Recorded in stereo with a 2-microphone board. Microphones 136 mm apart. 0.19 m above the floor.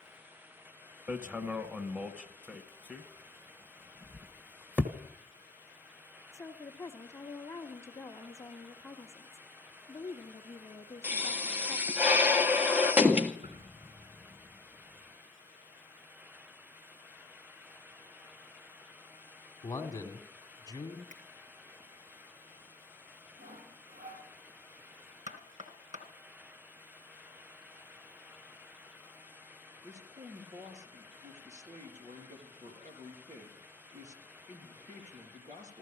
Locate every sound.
1.1 s hammering: 15° right (ahead or behind), 1.1 m
6.3 s a woman speaking: 20° left (ahead or behind), 1.0 m
11.0 s a pop: 10° right (ahead or behind), 1.4 m
13.4 s an explosion: 45° right (ahead or behind), 2.5 m
19.6 s a man speaking: 25° left (ahead or behind), 1.8 m
21.1 s a finger snap: 65° right (ahead or behind), 3 m
23.4 s sawing: 80° right, 9.5 m
25.3 s knocking: 50° right (ahead or behind), 2 m
29.8 s a man speaking: 60° right (ahead or behind), 4.5 m